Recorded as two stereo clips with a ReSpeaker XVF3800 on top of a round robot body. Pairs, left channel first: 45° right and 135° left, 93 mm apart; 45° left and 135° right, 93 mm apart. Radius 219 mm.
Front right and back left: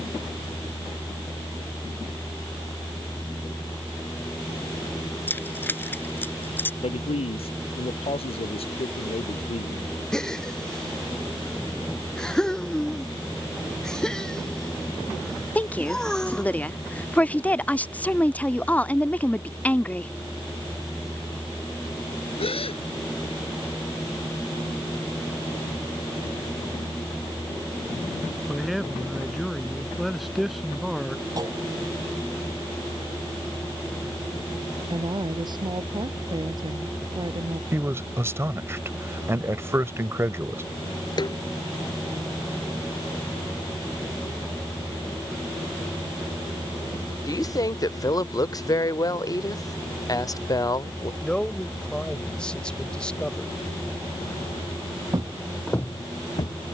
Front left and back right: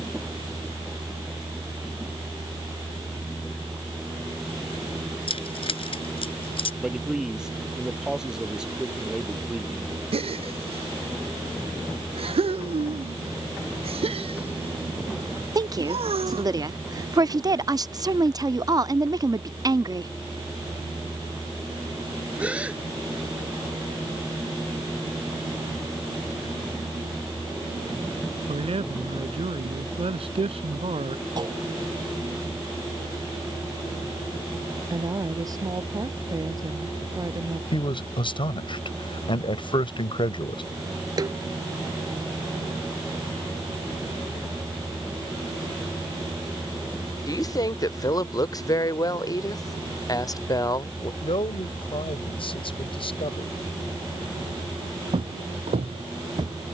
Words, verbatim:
But it breathes in the pulses of his thick and labored breathing. Thank you, Lydia. For if you did, I should certainly tell you all, and then Wickham would be angry. By heaven, I adjure you, let us disembark. And I, the small park Barrington, replied in my... He was astonished, and at first incredulous. Do you think that Philip looks very well, Edith? Asked Belle. No new crime has since been discovered.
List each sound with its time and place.
5.3 s keys jangling: 25° left
6.8 s a man speaking: 50° right
10.1 s a gasp: 130° right
15.6 s a woman speaking: 115° right
22.4 s a gasp: 60° right
28.5 s a man speaking: 135° right
31.4 s a clunk: straight behind
34.9 s a woman speaking: 175° left
37.7 s a man speaking: 70° left
41.2 s a snare drum: 85° right
47.3 s a woman speaking: straight ahead
51.2 s a man speaking: 35° left
55.1 s footsteps: 170° right; by 56.7 s 85° right